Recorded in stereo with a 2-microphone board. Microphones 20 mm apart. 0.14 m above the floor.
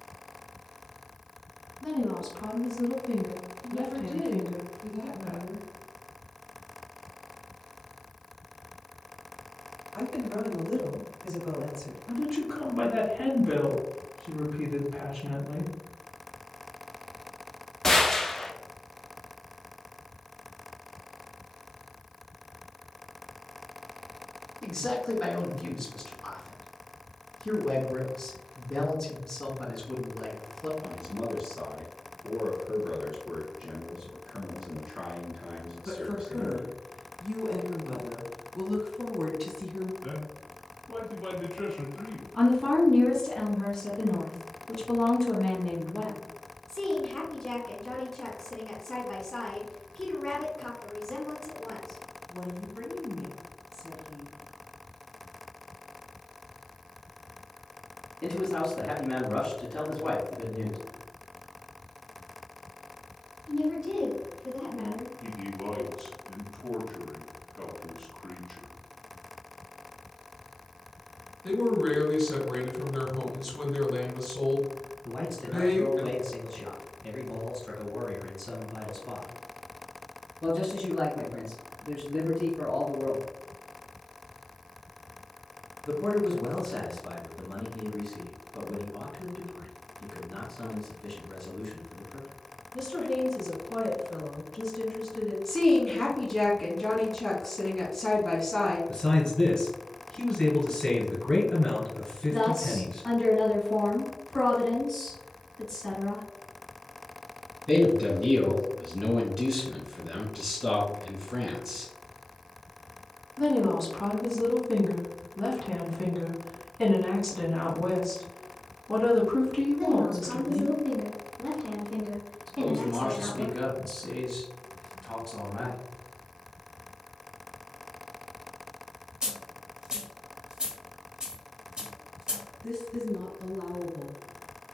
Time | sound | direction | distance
1.8 | a woman speaking | 10° left (ahead or behind) | 1.1 m
3.6 | a woman speaking | 25° right (ahead or behind) | 1.2 m
9.9 | a woman speaking | 25° left (ahead or behind) | 1.8 m
12.1 | a woman speaking | 25° right (ahead or behind) | 1.7 m
17.8 | a gunshot | 25° left (ahead or behind) | 0.8 m
24.6 | a man speaking | 25° left (ahead or behind) | 1.1 m
30.8 | a man speaking | 40° right (ahead or behind) | 1.6 m
35.9 | a woman speaking | 10° right (ahead or behind) | 1.0 m
40.0 | a man speaking | 30° left (ahead or behind) | 1.9 m
42.3 | a woman speaking | 20° left (ahead or behind) | 1.1 m
46.7 | a woman speaking | 25° left (ahead or behind) | 1.3 m
52.3 | a woman speaking | 30° right (ahead or behind) | 2.0 m
58.2 | a man speaking | 30° left (ahead or behind) | 1.2 m
63.5 | a woman speaking | 20° right (ahead or behind) | 1.1 m
65.2 | a man speaking | 15° left (ahead or behind) | 1.1 m
71.4 | a man speaking | 5° right (ahead or behind) | 1.4 m
75.0 | a man speaking | 15° right (ahead or behind) | 1.0 m
80.4 | a man speaking | 35° right (ahead or behind) | 1.8 m
85.8 | a man speaking | 15° left (ahead or behind) | 1.1 m
92.7 | a woman speaking | 5° right (ahead or behind) | 1.7 m
95.5 | a woman speaking | 15° left (ahead or behind) | 1.1 m
98.9 | a man speaking | 45° left (ahead or behind) | 1.7 m
102.3 | a woman speaking | 20° left (ahead or behind) | 1.9 m
107.7 | a man speaking | 25° right (ahead or behind) | 1.9 m
113.4 | a woman speaking | 5° left (ahead or behind) | 1.1 m
119.8 | a woman speaking | 35° right (ahead or behind) | 1.2 m
122.5 | a man speaking | 5° left (ahead or behind) | 1.2 m
129.2 | a dropped coin | 50° right (ahead or behind) | 1.8 m
132.6 | a woman speaking | 20° left (ahead or behind) | 1.9 m